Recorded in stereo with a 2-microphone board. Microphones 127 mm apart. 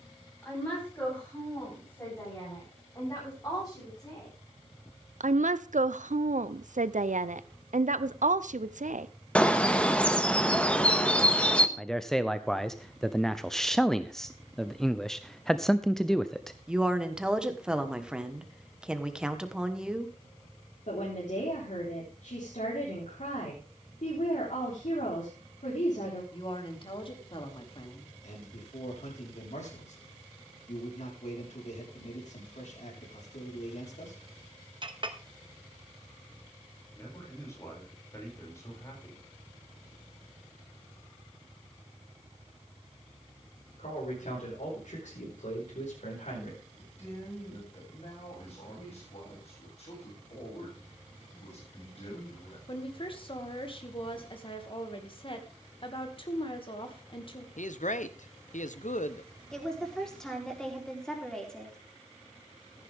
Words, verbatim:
I must go home, said Diana, and that was all she would say. I must go home, said Diana, and that was all she would say. I dare say, likewise, that the natural shelliness of the English had something to do with it. You are an intelligent fellow, my friend. Can we count upon you? But when Medea heard it, she started and cried, Beware all heroes, for these are the... You are an intelligent fellow, my friend. And before hunting them mercilessly, you would not wait until they had committed some fresh act of hostility against us? Never in his life had he been so happy. Karl recounted all the tricks he had played to his friend Heinrich. Then, now his army scribes were tilted forward. He was condemned wreck. When we first saw her, she was, as I have already said, about two miles off and two... He is great. He is good. It was the first time that they had been separated.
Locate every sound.
0.4 s a woman speaking: 15° left (ahead or behind), 9.5 m; by 4.3 s 35° left (ahead or behind), 10 m
5.2 s a woman speaking: 90° right, 0.7 m
9.3 s a bird: 10° left (ahead or behind), 1.0 m
11.8 s a man speaking: 5° left (ahead or behind), 0.5 m
16.7 s a woman speaking: 5° right (ahead or behind), 1.4 m
20.9 s a woman speaking: 75° left (ahead or behind), 4 m
26.3 s a woman speaking: 45° left (ahead or behind), 2.5 m
28.2 s a man speaking: 70° left (ahead or behind), 4.5 m
34.8 s a clink: 40° right (ahead or behind), 1.0 m
36.9 s a man speaking: 25° left (ahead or behind), 6 m
43.8 s a man speaking: 80° left, 4.5 m
46.8 s a man speaking: 55° left (ahead or behind), 7 m
52.7 s a woman speaking: 45° left (ahead or behind), 2 m
57.6 s a man speaking: 80° left, 0.9 m
59.5 s a woman speaking: 5° left (ahead or behind), 4 m